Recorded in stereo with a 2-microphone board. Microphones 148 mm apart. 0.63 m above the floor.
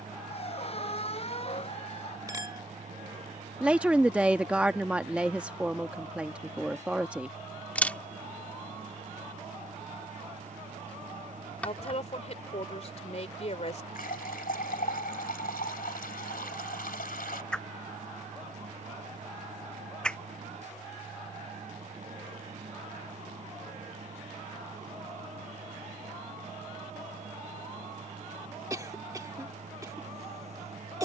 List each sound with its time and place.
0.3 s a squeak: 40° left (ahead or behind)
2.3 s a clink: 25° right (ahead or behind)
3.6 s a woman speaking: 10° right (ahead or behind)
7.8 s a camera shutter: 10° left (ahead or behind)
11.6 s a woman speaking: 50° left (ahead or behind)
13.9 s a running tap: 80° left
17.5 s a whoosh: 5° left (ahead or behind)
28.7 s a cough: 25° right (ahead or behind)